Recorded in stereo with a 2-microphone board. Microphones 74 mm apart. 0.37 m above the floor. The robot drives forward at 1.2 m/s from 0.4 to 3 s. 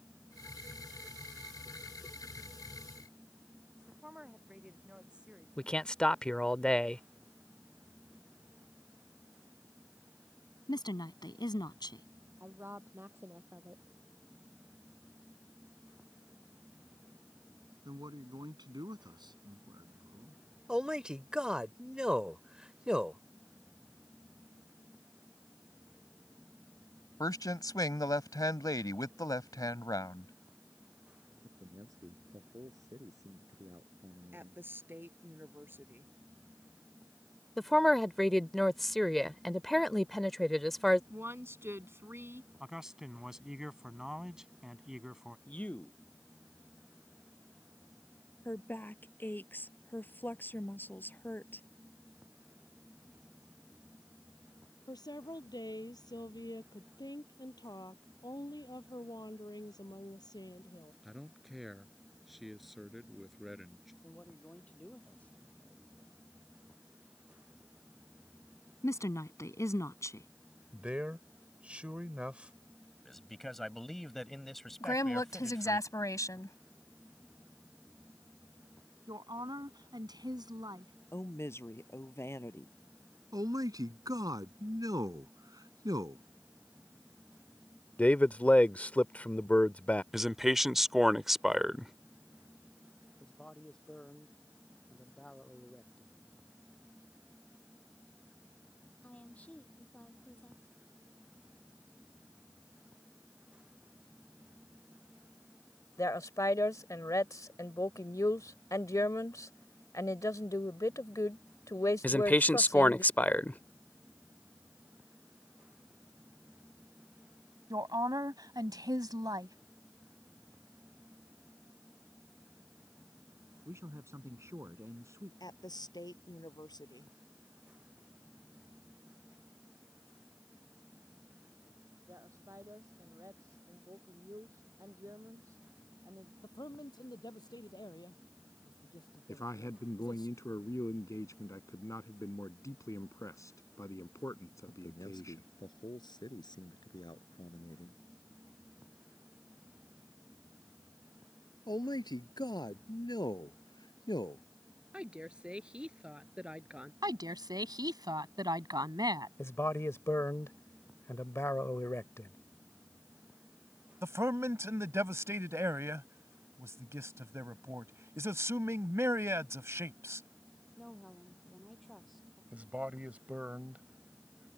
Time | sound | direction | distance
3.9 | a woman speaking | 10° right (ahead or behind) | ?
5.6 | a man speaking | 15° left (ahead or behind) | ?
10.7 | a woman speaking | 70° left (ahead or behind) | ?
12.4 | a woman speaking | 25° right (ahead or behind) | ?
17.9 | a man speaking | 70° right (ahead or behind) | ?
20.7 | a man speaking | 10° right (ahead or behind) | ?
27.2 | a woman speaking | 55° left (ahead or behind) | ?
31.4 | a man speaking | 45° right (ahead or behind) | ?
34.3 | a woman speaking | 25° right (ahead or behind) | ?
37.6 | a woman speaking | centre (ahead or behind) | ?
41.1 | a woman speaking | 30° right (ahead or behind) | ?
42.6 | a man speaking | 5° right (ahead or behind) | ?
45.5 | a man speaking | 20° left (ahead or behind) | ?
48.5 | a woman speaking | 25° left (ahead or behind) | ?
54.9 | a woman speaking | 60° left (ahead or behind) | ?
61.0 | a man speaking | centre (ahead or behind) | ?
64.0 | a man speaking | 20° left (ahead or behind) | ?
68.8 | a woman speaking | 45° left (ahead or behind) | ?
70.7 | a man speaking | 15° right (ahead or behind) | ?
73.0 | a man speaking | centre (ahead or behind) | ?
74.8 | a woman speaking | 50° left (ahead or behind) | ?
79.1 | a woman speaking | 65° right (ahead or behind) | ?
81.1 | a woman speaking | 35° left (ahead or behind) | ?
83.3 | a man speaking | 55° right (ahead or behind) | ?
88.0 | a man speaking | 20° left (ahead or behind) | ?
90.1 | a man speaking | 5° right (ahead or behind) | ?
93.2 | a man speaking | 10° left (ahead or behind) | ?
99.0 | a woman speaking | 20° left (ahead or behind) | ?
106.0 | a woman speaking | 45° left (ahead or behind) | ?
112.0 | a man speaking | 20° left (ahead or behind) | ?
117.7 | a woman speaking | 55° right (ahead or behind) | ?
123.7 | a man speaking | 40° right (ahead or behind) | ?
125.4 | a woman speaking | 65° left (ahead or behind) | ?
132.1 | a woman speaking | 40° right (ahead or behind) | ?
136.4 | a man speaking | 65° left (ahead or behind) | ?
139.3 | a man speaking | 45° left (ahead or behind) | ?
144.7 | a man speaking | 75° left (ahead or behind) | ?
151.7 | a man speaking | 70° left (ahead or behind) | ?
154.9 | a woman speaking | 15° right (ahead or behind) | ?
157.0 | a woman speaking | 60° right (ahead or behind) | ?
159.4 | a man speaking | 40° left (ahead or behind) | ?
164.0 | a man speaking | 40° right (ahead or behind) | ?
170.8 | a woman speaking | centre (ahead or behind) | ?
172.5 | a man speaking | 20° right (ahead or behind) | ?